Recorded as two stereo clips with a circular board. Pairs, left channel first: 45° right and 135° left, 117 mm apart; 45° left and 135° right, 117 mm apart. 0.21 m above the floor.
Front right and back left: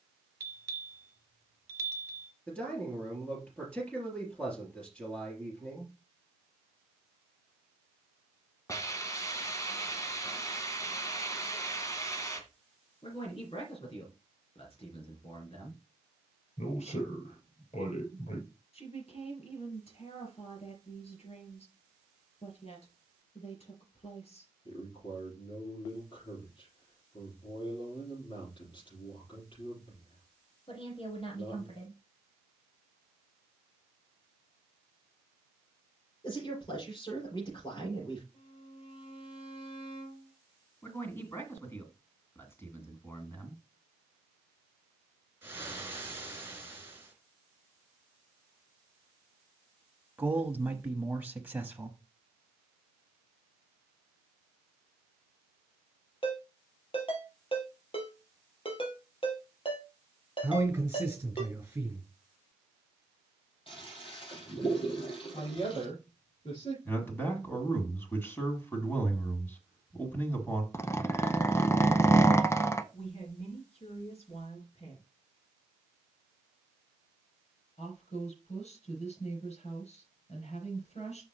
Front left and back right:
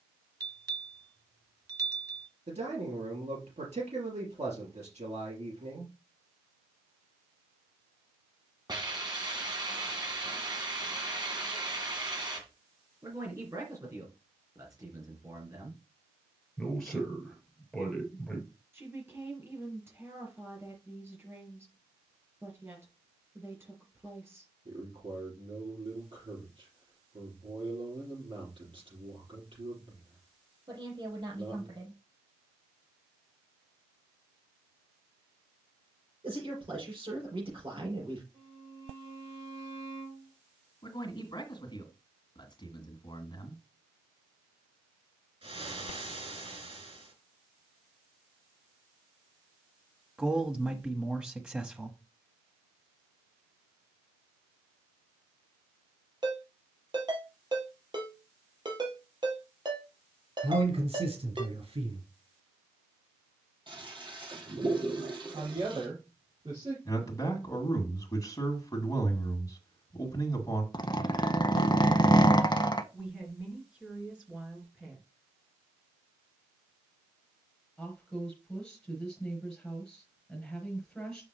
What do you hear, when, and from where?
0.4 s a bell: 175° right, 1.5 m
2.5 s a man speaking: 125° right, 3.5 m
8.7 s a hiss: 95° right, 2 m
13.0 s a man speaking: 75° right, 3.5 m
16.6 s a man speaking: 40° right, 4 m
18.7 s a woman speaking: 65° right, 3.5 m
24.6 s a man speaking: 90° right, 6 m
30.7 s a woman speaking: 85° right, 5 m
36.2 s a man speaking: 95° right, 6 m
38.3 s a violin: 85° right, 4.5 m
40.8 s a man speaking: 20° left, 2 m
45.4 s frying: 155° right, 2.5 m
50.2 s a man speaking: 165° left, 0.9 m
56.2 s a ringtone: 85° right, 2.5 m
60.4 s a man speaking: 155° right, 3.5 m
63.7 s a toilet flushing: 85° right, 3.5 m
65.3 s a woman speaking: 90° right, 4.5 m
66.8 s a man speaking: 10° left, 1.9 m
70.7 s a zipper: 10° left, 0.6 m
72.9 s a woman speaking: 55° right, 3.5 m
77.8 s a woman speaking: 40° right, 4.5 m